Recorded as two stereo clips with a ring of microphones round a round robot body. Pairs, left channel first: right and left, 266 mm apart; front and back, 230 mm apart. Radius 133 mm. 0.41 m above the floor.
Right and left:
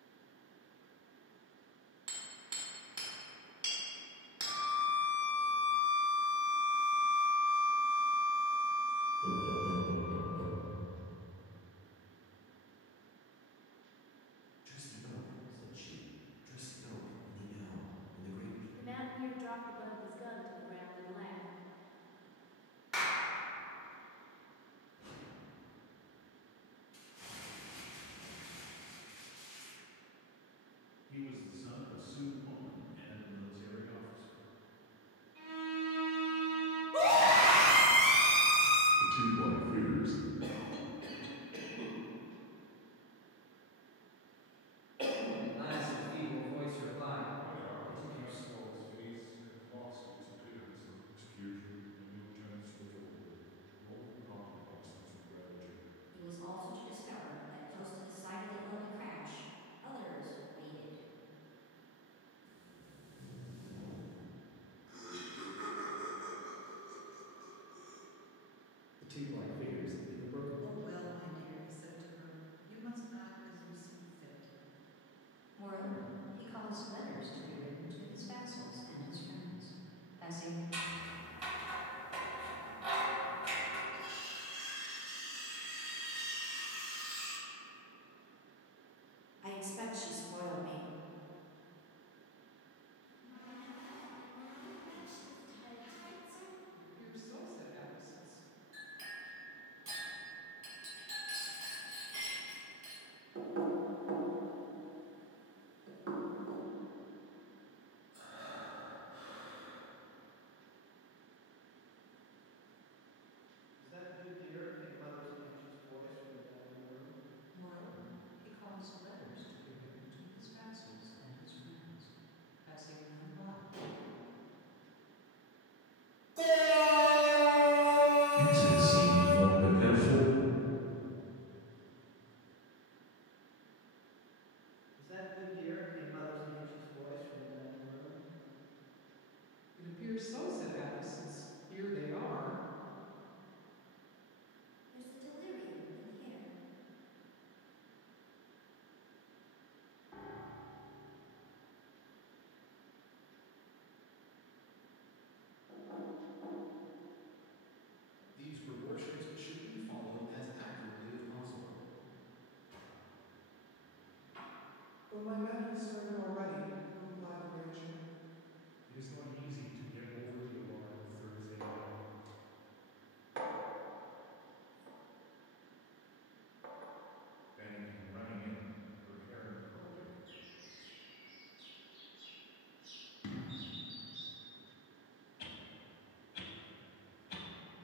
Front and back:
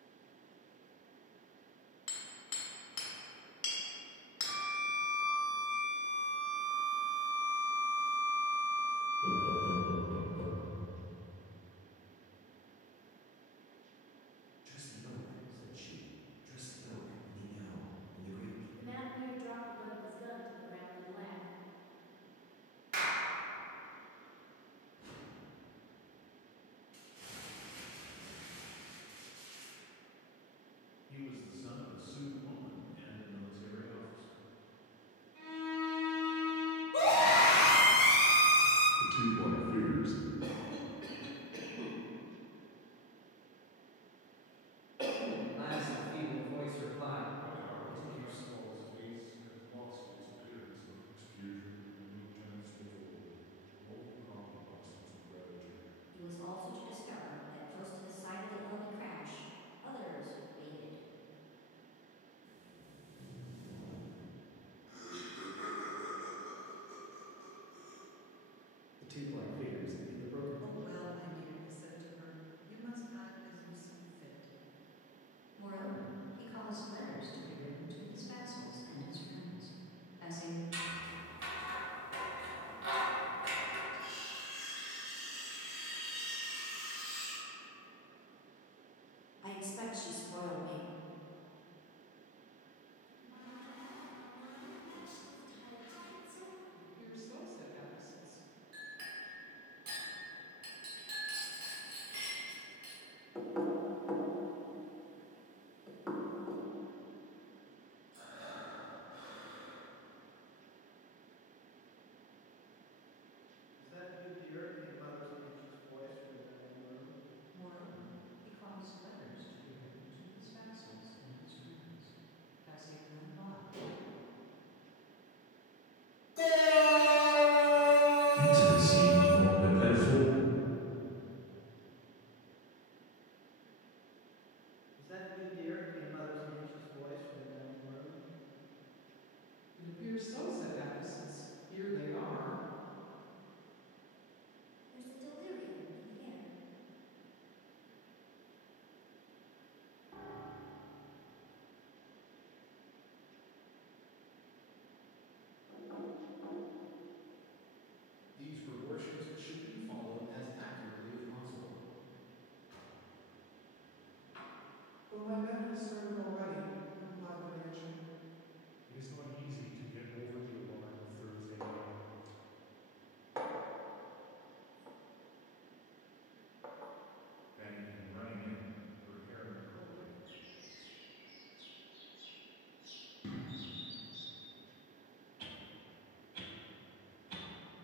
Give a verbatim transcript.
Just look, said she. Just look, and now, in the great... The man here dropped the butt of his gun to the ground and laughed. He was the son of a Sioux woman and a military officer. The two white figures. Last a feeble voice replied. It's a few small space and philosophy to do. It's future and new terms for open non-Protestants of gravity. It was also to discover that close to the site of the lonely crash, others waited. The two white figures in the broken. Oh, well, my dear, he said to her, you must not as you see fit. Moreover, he caused letters to be written to his vassals and his friends, passing. I expect she spoiled me. You're so sad, Alice. Is that good to hear? Came out of the voice from the room. Moreover, he caused letters to be written to his vassals and his friends, passing them by. Intimacy of the metaphor. Is that good to hear? Came out of the voice from the room. It appears so, said Alice, since here they are. There's a delirium in the air. These proportions should be followed as accurately as possible. Well, my men have started already, replied the manager. It is not easy to get over the alarm of Thursday night. Fanny came running in, her hair curling.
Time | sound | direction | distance
2.1 | hammering | 15° left | 1.3 m
4.5 | a violin | 120° left | 0.7 m
9.2 | laughter | 45° left | 1.0 m
14.7 | a man speaking | 165° right | 1.4 m
18.8 | a woman speaking | 170° right | 0.7 m
22.9 | a clap | straight behind | 0.6 m
25.0 | a whoosh | 150° left | 1.8 m
26.9 | crumpling | 165° left | 1.3 m
31.1 | a man speaking | 80° left | 1.0 m
35.4 | a violin | 140° left | 1.2 m
36.9 | a scream | 30° left | 1.1 m
39.0 | a man speaking | 40° left | 0.9 m
40.4 | a cough | 130° left | 0.8 m
45.4 | a man speaking | 70° left | 1.5 m
47.4 | a man speaking | 170° left | 1.0 m
51.1 | a man speaking | 130° left | 1.5 m
56.1 | a woman speaking | 45° left | 1.3 m
62.5 | tape being pulled | 150° right | 1.1 m
64.9 | laughter | 60° left | 1.8 m
69.0 | a man speaking | 140° left | 1.0 m
70.6 | a woman speaking | 105° left | 1.0 m
75.6 | a woman speaking | 10° left | 1.6 m
80.7 | scissors | 155° left | 1.2 m
83.9 | cutlery clinking | 90° left | 1.4 m
89.4 | a woman speaking | 50° left | 0.8 m
93.0 | a cupboard door | 5° left | 1.2 m
96.7 | a woman speaking | 125° left | 1.1 m
98.7 | a clink | 135° left | 2.0 m
103.3 | knocking | 90° left | 0.5 m
108.1 | breathing | 145° left | 1.9 m
113.8 | a man speaking | 25° left | 1.7 m
117.5 | a woman speaking | 80° right | 1.2 m
123.7 | dishes clattering | 125° left | 1.2 m
126.4 | a shout | 35° left | 1.4 m
128.4 | a man speaking | 65° left | 1.1 m
135.0 | a man speaking | 70° left | 0.8 m
139.8 | a woman speaking | 5° right | 1.1 m
144.9 | a woman speaking | 100° left | 1.7 m
150.1 | a piano | 160° right | 0.5 m
155.7 | knocking | 15° left | 1.2 m
158.4 | a man speaking | 120° right | 1.0 m
162.7 | a drawer | 30° left | 1.3 m
165.1 | a woman speaking | 145° left | 1.1 m
168.9 | a man speaking | 50° left | 0.9 m
171.6 | a clink | 110° left | 0.5 m
177.6 | a man speaking | 135° left | 1.5 m
180.3 | a bird | 100° left | 1.8 m
183.2 | an explosion | 70° right | 0.7 m
185.4 | a whoosh | 145° right | 0.7 m